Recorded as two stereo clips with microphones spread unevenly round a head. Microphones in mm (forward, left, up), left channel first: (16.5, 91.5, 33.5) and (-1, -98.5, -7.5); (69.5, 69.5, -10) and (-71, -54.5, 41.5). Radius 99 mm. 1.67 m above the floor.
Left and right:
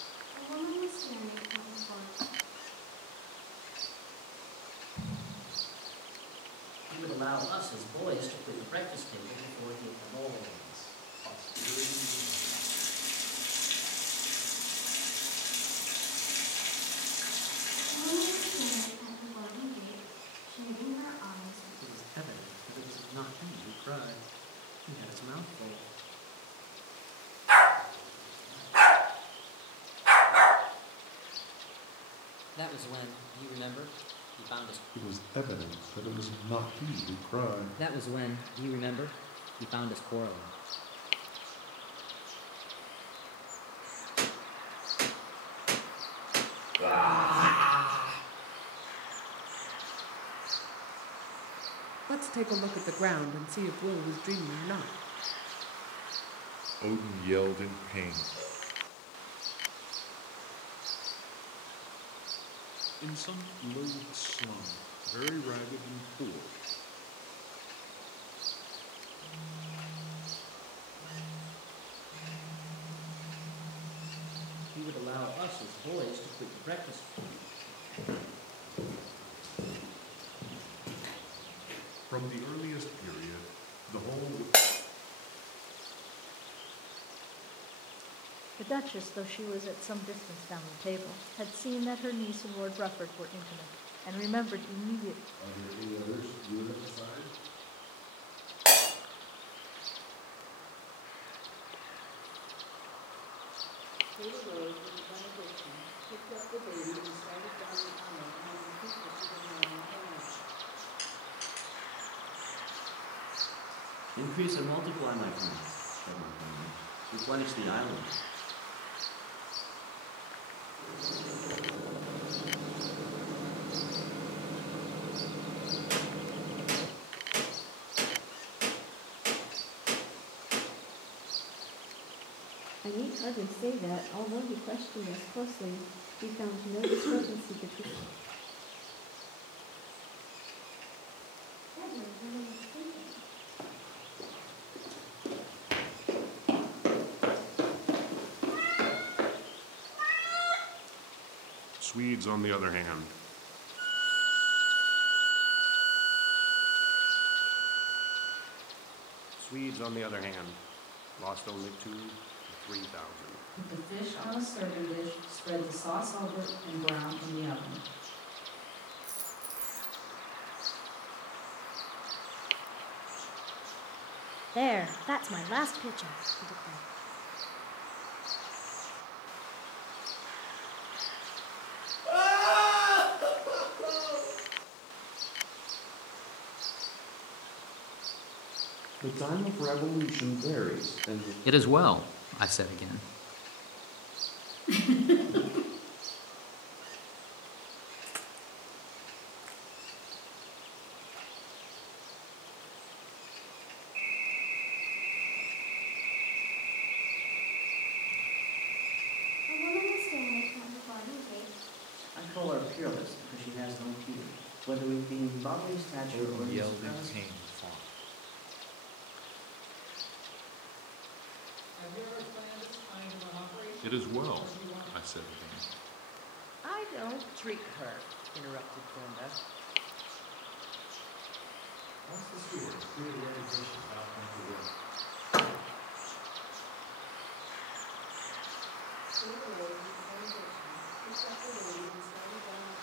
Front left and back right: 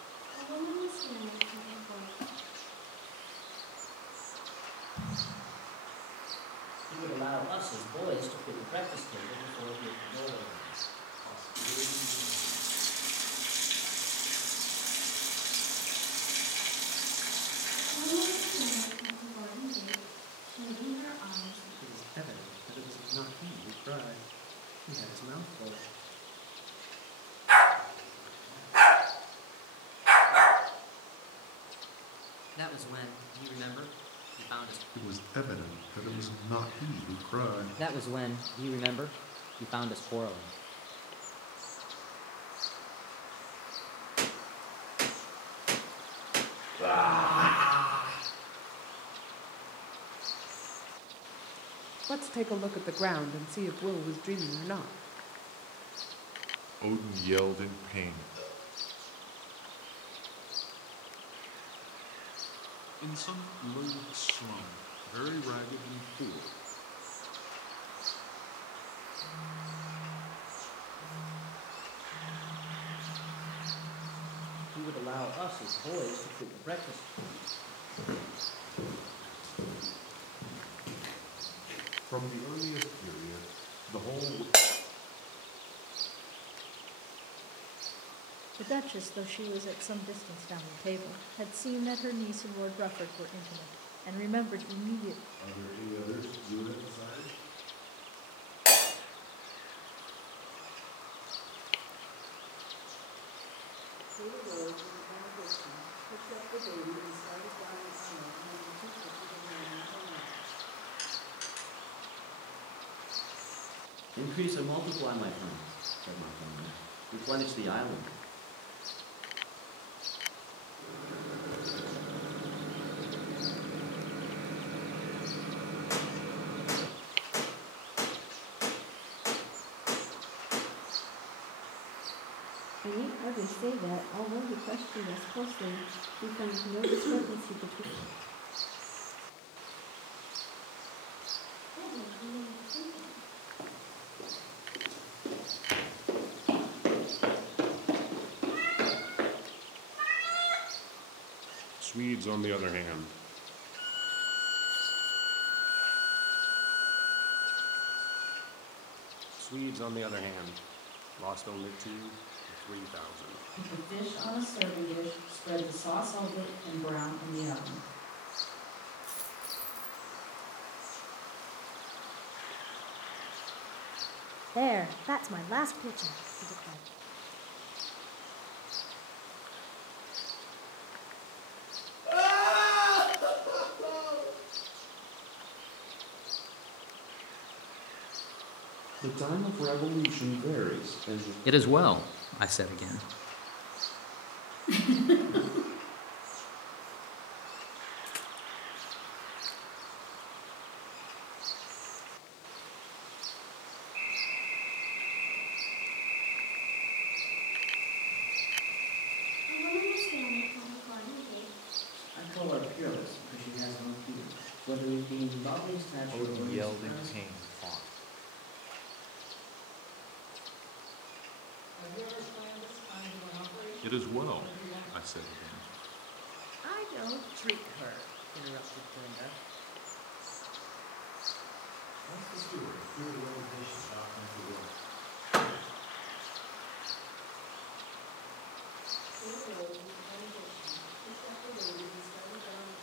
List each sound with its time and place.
0.3 s a woman speaking: 100° right, 2.5 m
2.2 s a splash: 10° right, 1.3 m
5.0 s an explosion: 40° left, 3.5 m
6.9 s a man speaking: 80° right, 3 m
10.0 s a man speaking: 15° left, 4 m
11.6 s a running tap: 155° left, 2 m
17.9 s a woman speaking: 115° right, 5.5 m
21.8 s a man speaking: 115° right, 1.5 m
27.5 s a dog barking: 125° right, 4 m
32.6 s a man speaking: 20° left, 1.2 m
35.0 s a man speaking: 25° left, 1.2 m
37.8 s a man speaking: 130° left, 0.5 m
44.2 s a gunshot: 145° right, 0.5 m
46.8 s a scream: 35° right, 6.5 m
52.1 s a woman speaking: 70° right, 0.7 m
56.8 s a man speaking: 140° right, 0.7 m
58.4 s a cowbell: 20° left, 3.5 m
63.0 s a man speaking: 50° left, 0.8 m
69.0 s a phone buzzing: 80° right, 2.5 m
74.8 s a man speaking: 50° right, 1.1 m
77.2 s footsteps: 25° left, 5.5 m; by 81.8 s 15° left, 2.5 m
82.1 s a man speaking: 110° left, 1.4 m
84.5 s breaking glass: 155° left, 1.2 m
88.6 s a woman speaking: 170° left, 0.7 m
95.4 s a man speaking: 25° left, 3 m
98.7 s breaking glass: 5° right, 4.5 m
104.2 s a woman speaking: 165° right, 3 m
111.0 s crushing: 30° left, 6 m
114.2 s a man speaking: 120° right, 1.7 m
120.8 s a microwave: 165° right, 1.0 m
125.9 s a gunshot: 40° right, 1.4 m
132.8 s a woman speaking: 165° left, 1.0 m
136.8 s a cough: straight behind, 4 m
141.8 s a woman speaking: 30° right, 4.5 m
143.6 s running footsteps: 175° right, 4 m; by 149.3 s 110° right, 5 m
148.5 s a cat meowing: 170° right, 3.5 m
151.8 s a man speaking: 100° right, 0.5 m
153.8 s a violin: 45° right, 3.5 m
159.4 s a man speaking: 160° left, 0.7 m
163.5 s a woman speaking: 20° right, 5.5 m
169.0 s a dropped coin: 165° right, 1.4 m
174.6 s a woman speaking: 165° left, 0.6 m
182.1 s crying: 5° right, 6 m
189.0 s a man speaking: 165° left, 1.2 m
191.4 s a man speaking: 75° left, 0.5 m
194.7 s a giggle: 65° left, 2.5 m
198.1 s crushing: 10° right, 0.7 m
203.9 s an alarm: 115° right, 4 m
209.5 s a woman speaking: 10° left, 4 m
212.2 s a man speaking: 5° right, 4 m
216.1 s a man speaking: 55° right, 0.8 m
221.8 s a woman speaking: 25° right, 5.5 m
223.8 s a man speaking: 115° right, 0.9 m
226.6 s a woman speaking: straight behind, 1.0 m
232.1 s a man speaking: 10° right, 5 m
235.3 s a door slam: 145° left, 1.0 m
239.2 s a woman speaking: 20° right, 6.5 m